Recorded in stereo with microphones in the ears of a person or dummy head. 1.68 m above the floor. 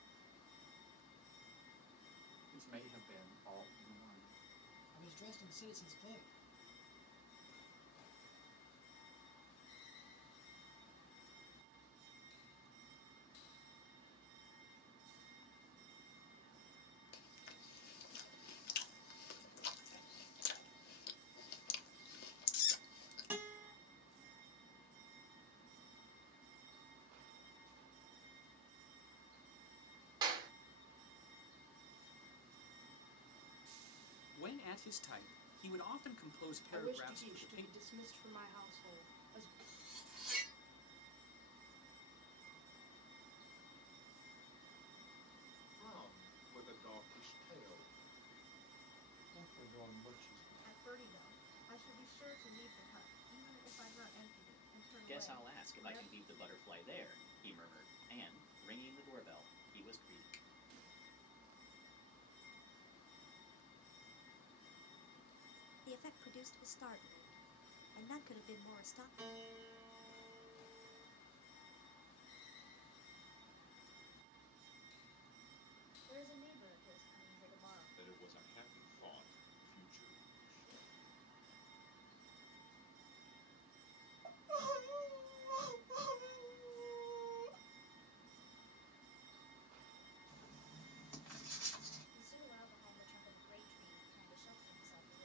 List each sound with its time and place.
2.5 s a man speaking: 10° right (ahead or behind), 1.7 m
4.9 s a man speaking: 40° left (ahead or behind), 2 m
17.1 s chewing: 55° left (ahead or behind), 0.8 m
23.3 s a guitar: 10° right (ahead or behind), 1.0 m
30.2 s a clap: 25° right (ahead or behind), 1.0 m
34.4 s a man speaking: 85° left, 0.7 m
36.7 s a woman speaking: 35° right (ahead or behind), 0.9 m
39.6 s cutlery clinking: centre (ahead or behind), 1.6 m
45.8 s a man speaking: centre (ahead or behind), 2 m
49.3 s a man speaking: centre (ahead or behind), 2.5 m
50.6 s a woman speaking: 5° left (ahead or behind), 2.5 m
55.0 s a man speaking: 15° left (ahead or behind), 1.2 m
60.3 s a finger snap: 50° left (ahead or behind), 0.8 m
65.9 s a woman speaking: 75° left (ahead or behind), 0.6 m
69.2 s a piano: 10° right (ahead or behind), 0.8 m
76.1 s a woman speaking: 5° right (ahead or behind), 2.5 m
78.0 s a man speaking: 35° left (ahead or behind), 1.9 m
84.2 s crying: 25° right (ahead or behind), 1.5 m
90.3 s writing: 10° left (ahead or behind), 2.0 m
92.1 s a woman speaking: 35° left (ahead or behind), 1.2 m